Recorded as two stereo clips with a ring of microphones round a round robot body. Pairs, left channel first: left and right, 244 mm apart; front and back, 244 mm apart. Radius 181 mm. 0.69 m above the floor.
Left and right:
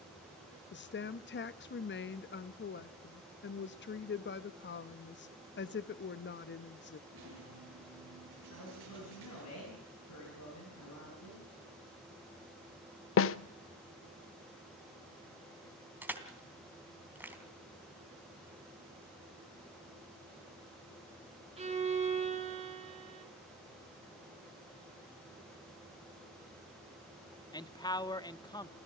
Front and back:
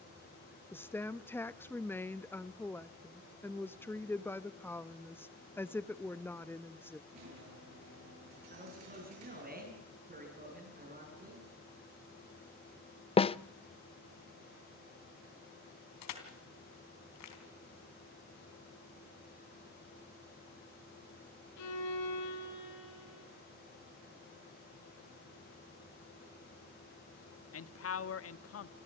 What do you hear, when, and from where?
0.7 s a woman speaking: 80° left, 0.6 m
7.1 s a squeak: 145° right, 8 m
8.5 s a man speaking: 130° left, 9 m
13.2 s a snare drum: 65° left, 0.5 m
16.0 s crushing: 10° right, 3 m
21.6 s a violin: 25° right, 4.5 m
27.5 s a man speaking: 15° left, 1.2 m